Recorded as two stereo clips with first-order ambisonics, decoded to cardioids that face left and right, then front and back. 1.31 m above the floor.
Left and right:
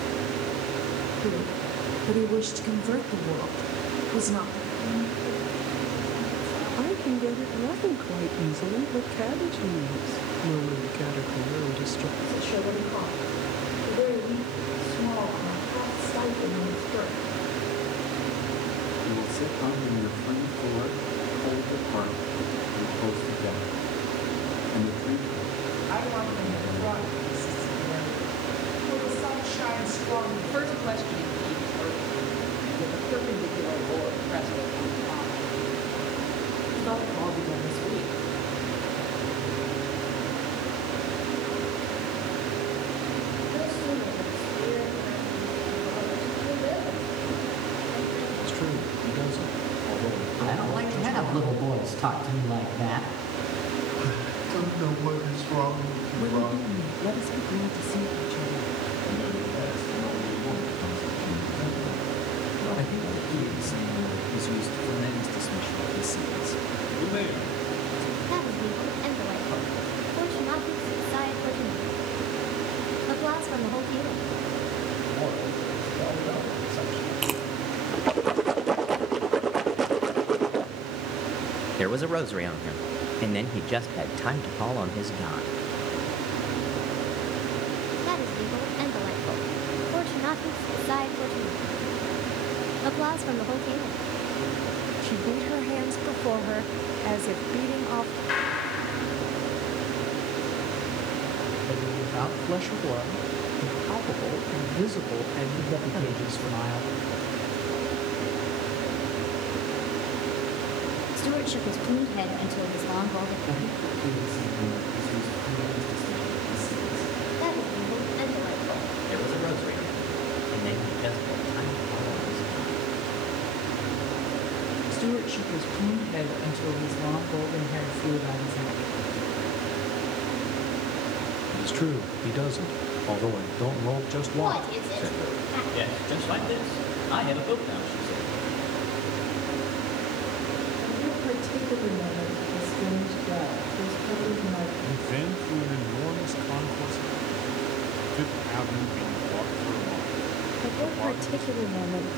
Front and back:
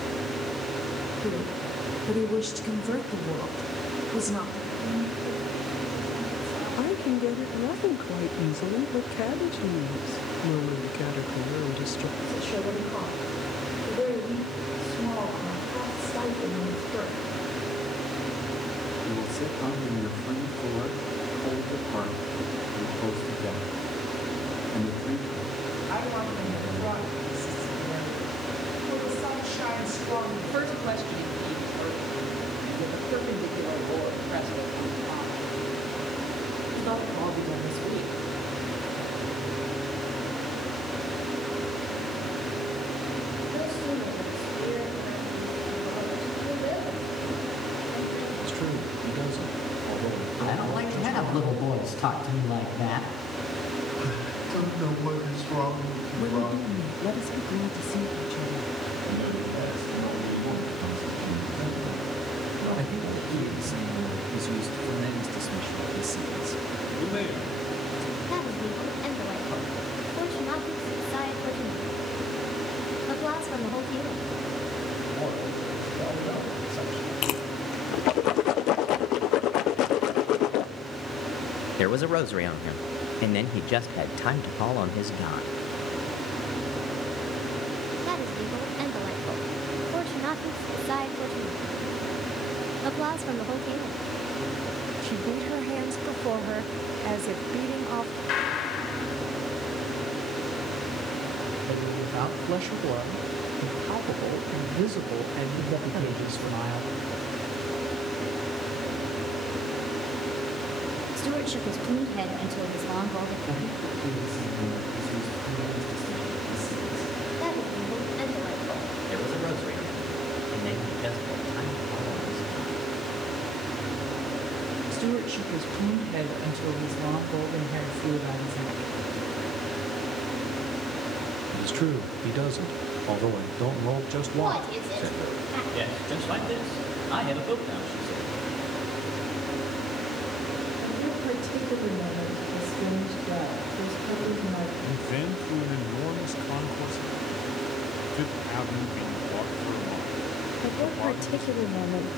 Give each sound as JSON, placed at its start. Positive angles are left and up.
{"t": 1.2, "sound": "a woman speaking", "azimuth_deg": -95, "distance_m": 2.0}
{"t": 4.7, "sound": "a woman speaking", "azimuth_deg": -150, "distance_m": 7.0}
{"t": 6.8, "sound": "a woman speaking", "azimuth_deg": -35, "distance_m": 0.6}
{"t": 12.2, "sound": "a woman speaking", "azimuth_deg": 85, "distance_m": 6.0}
{"t": 19.0, "sound": "a man speaking", "azimuth_deg": 90, "distance_m": 3.0}
{"t": 25.9, "sound": "a woman speaking", "azimuth_deg": -120, "distance_m": 8.5}
{"t": 30.4, "sound": "a woman speaking", "azimuth_deg": -155, "distance_m": 3.0}
{"t": 36.8, "sound": "a woman speaking", "azimuth_deg": -160, "distance_m": 4.5}
{"t": 43.5, "sound": "a woman speaking", "azimuth_deg": -125, "distance_m": 6.0}
{"t": 48.3, "sound": "a man speaking", "azimuth_deg": -130, "distance_m": 1.7}
{"t": 50.4, "sound": "a man speaking", "azimuth_deg": -40, "distance_m": 3.5}
{"t": 54.0, "sound": "a man speaking", "azimuth_deg": -100, "distance_m": 5.0}
{"t": 56.2, "sound": "a woman speaking", "azimuth_deg": 45, "distance_m": 0.8}
{"t": 59.1, "sound": "a man speaking", "azimuth_deg": 155, "distance_m": 8.0}
{"t": 62.8, "sound": "a man speaking", "azimuth_deg": 125, "distance_m": 1.6}
{"t": 67.0, "sound": "a man speaking", "azimuth_deg": 75, "distance_m": 2.5}
{"t": 68.3, "sound": "a woman speaking", "azimuth_deg": -75, "distance_m": 1.2}
{"t": 75.1, "sound": "a man speaking", "azimuth_deg": -100, "distance_m": 5.5}
{"t": 77.2, "sound": "a whoosh", "azimuth_deg": -25, "distance_m": 0.6}
{"t": 81.8, "sound": "a man speaking", "azimuth_deg": -5, "distance_m": 0.7}
{"t": 88.1, "sound": "a woman speaking", "azimuth_deg": -125, "distance_m": 0.7}
{"t": 95.0, "sound": "a woman speaking", "azimuth_deg": -125, "distance_m": 0.5}
{"t": 98.3, "sound": "a gunshot", "azimuth_deg": 45, "distance_m": 1.9}
{"t": 101.7, "sound": "a man speaking", "azimuth_deg": -155, "distance_m": 1.1}
{"t": 105.6, "sound": "a man speaking", "azimuth_deg": -145, "distance_m": 1.2}
{"t": 111.2, "sound": "a woman speaking", "azimuth_deg": 115, "distance_m": 1.9}
{"t": 113.5, "sound": "a man speaking", "azimuth_deg": -110, "distance_m": 4.0}
{"t": 117.4, "sound": "a woman speaking", "azimuth_deg": 85, "distance_m": 4.5}
{"t": 119.1, "sound": "a man speaking", "azimuth_deg": 105, "distance_m": 4.0}
{"t": 124.9, "sound": "a woman speaking", "azimuth_deg": 145, "distance_m": 1.7}
{"t": 131.5, "sound": "a man speaking", "azimuth_deg": 155, "distance_m": 1.1}
{"t": 134.3, "sound": "a woman speaking", "azimuth_deg": 120, "distance_m": 5.0}
{"t": 135.7, "sound": "a man speaking", "azimuth_deg": 115, "distance_m": 7.5}
{"t": 140.8, "sound": "a woman speaking", "azimuth_deg": -145, "distance_m": 3.5}
{"t": 144.8, "sound": "a man speaking", "azimuth_deg": -40, "distance_m": 0.6}
{"t": 150.6, "sound": "a woman speaking", "azimuth_deg": 20, "distance_m": 1.1}